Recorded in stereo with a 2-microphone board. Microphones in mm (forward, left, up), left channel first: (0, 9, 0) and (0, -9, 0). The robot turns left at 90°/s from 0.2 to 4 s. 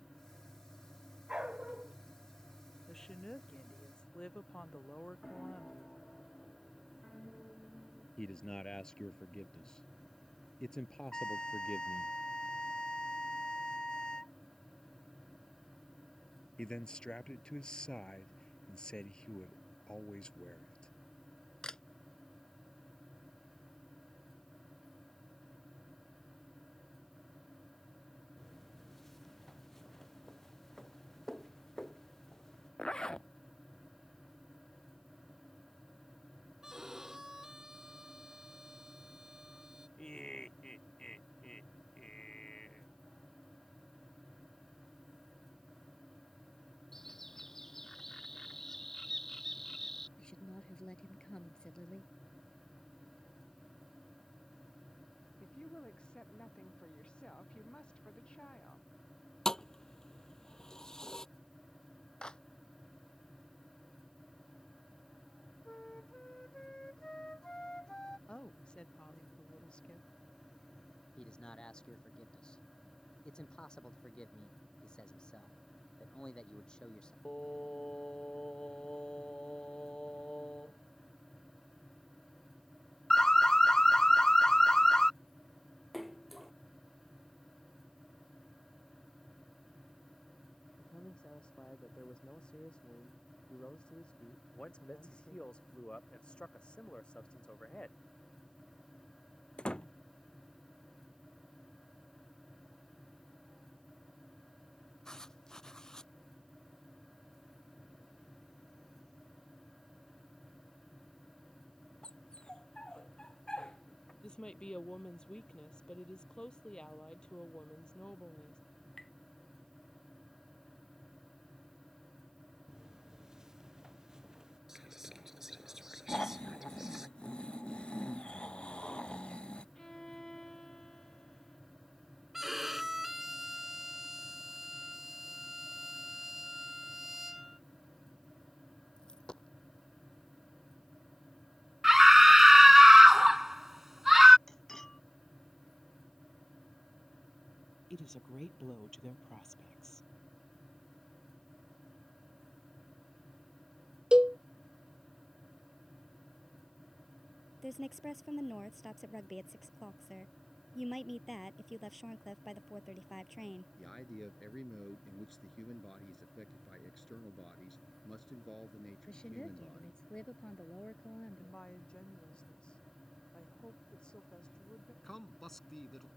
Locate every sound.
1.3 s a dog barking: 45° right; by 1.9 s 105° right
2.9 s a woman speaking: 170° left; by 6.0 s 70° left
5.2 s a piano: 25° left (ahead or behind)
8.2 s a man speaking: 40° left (ahead or behind)
11.1 s a trumpet: 60° left (ahead or behind)
16.6 s a man speaking: 55° left (ahead or behind)
21.6 s a camera shutter: 50° left (ahead or behind)
28.4 s footsteps: 10° left (ahead or behind); by 32.7 s 30° left (ahead or behind)
32.8 s a zipper: 55° left (ahead or behind)
36.6 s a violin: 35° right (ahead or behind)
40.0 s laughter: 50° left (ahead or behind)
46.9 s a bird: 25° left (ahead or behind)
50.2 s a woman speaking: 55° left (ahead or behind)
55.4 s a woman speaking: 75° left (ahead or behind)
59.5 s a thud: 40° left (ahead or behind)
62.2 s a clap: 65° left (ahead or behind)
65.7 s a flute: 45° left (ahead or behind)
68.3 s a woman speaking: 70° left (ahead or behind)
71.2 s a man speaking: 55° left (ahead or behind)
77.2 s singing: 60° left (ahead or behind)
83.1 s an alarm: 35° left (ahead or behind)
85.9 s a splash: 5° left (ahead or behind)
90.8 s a man speaking: 75° left (ahead or behind)
94.5 s a man speaking: 80° left
99.6 s a door slam: 85° left
105.0 s writing: 40° left (ahead or behind)
112.0 s a dog barking: 60° left (ahead or behind)
114.2 s a woman speaking: 55° left (ahead or behind)
119.0 s tapping: 30° left (ahead or behind)
122.7 s footsteps: 35° right (ahead or behind); by 124.6 s 40° right (ahead or behind)
124.7 s whispering: 25° right (ahead or behind)
126.1 s snoring: 85° left
129.8 s a violin: 40° left (ahead or behind)
132.3 s a violin: 15° right (ahead or behind)
139.0 s a dropped coin: 60° left (ahead or behind)
141.8 s a scream: 20° right (ahead or behind)
144.5 s cutlery clinking: 25° left (ahead or behind)
147.9 s a woman speaking: 15° left (ahead or behind)
154.1 s a cowbell: 60° right (ahead or behind)
157.6 s a woman speaking: 5° left (ahead or behind)
163.8 s a man speaking: 10° left (ahead or behind)
169.1 s a woman speaking: 55° left (ahead or behind)
171.4 s a woman speaking: 70° left (ahead or behind)
175.0 s a man speaking: 20° left (ahead or behind)